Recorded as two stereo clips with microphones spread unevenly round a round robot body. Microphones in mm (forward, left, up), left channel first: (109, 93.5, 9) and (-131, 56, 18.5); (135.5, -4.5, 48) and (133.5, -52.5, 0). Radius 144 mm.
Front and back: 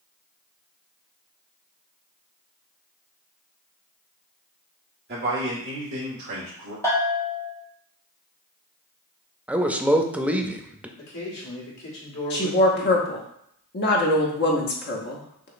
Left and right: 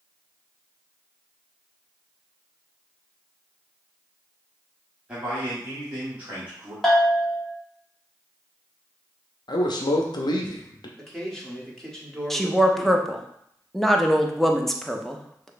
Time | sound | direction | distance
5.1 | a man speaking | 120° right | 1.5 m
6.8 | a bell | 65° right | 1.3 m
9.5 | a man speaking | 105° left | 0.5 m
11.0 | a man speaking | 10° right | 1.7 m
12.3 | a woman speaking | 30° right | 0.8 m